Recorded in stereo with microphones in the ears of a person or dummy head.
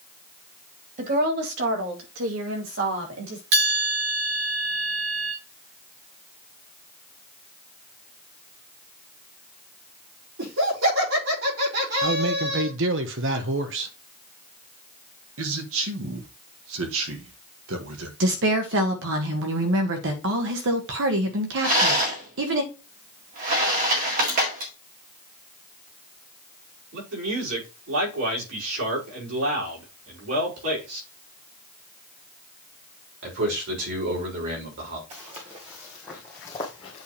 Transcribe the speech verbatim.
The girl was startled to hear him sob and to I would make him pay dearly for that horse. Is it you, said she, that were there? Despair fell upon him when he remembered that all his little party had been captured, even in... Let the music likewise be sharp and loud and well placed. I pushed the two over the rim of the hop.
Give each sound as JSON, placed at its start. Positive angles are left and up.
{"t": 1.0, "sound": "a woman speaking", "side_deg": -45, "distance_m": 1.9}
{"t": 3.5, "sound": "a bell", "side_deg": -75, "distance_m": 5.5}
{"t": 10.4, "sound": "laughter", "side_deg": -80, "distance_m": 5.0}
{"t": 12.0, "sound": "a man speaking", "side_deg": -70, "distance_m": 1.0}
{"t": 15.4, "sound": "a man speaking", "side_deg": -80, "distance_m": 1.6}
{"t": 18.2, "sound": "a woman speaking", "side_deg": -70, "distance_m": 1.6}
{"t": 21.6, "sound": "a rattle", "side_deg": -45, "distance_m": 1.8}
{"t": 26.9, "sound": "a man speaking", "side_deg": -85, "distance_m": 5.0}
{"t": 33.2, "sound": "a man speaking", "side_deg": -70, "distance_m": 3.5}
{"t": 35.1, "sound": "footsteps", "side_deg": -30, "distance_m": 1.7}